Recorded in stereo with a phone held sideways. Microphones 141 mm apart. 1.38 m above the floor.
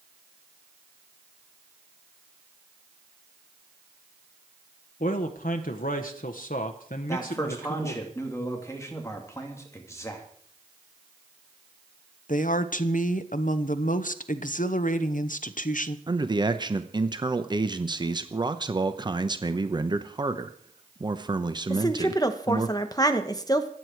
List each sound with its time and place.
5.0 s a man speaking: 80° left, 1.0 m
7.1 s a man speaking: 20° left (ahead or behind), 2.5 m
12.3 s a woman speaking: 70° left (ahead or behind), 0.9 m
16.1 s a man speaking: 30° right (ahead or behind), 0.8 m
21.7 s a woman speaking: 25° left (ahead or behind), 1.3 m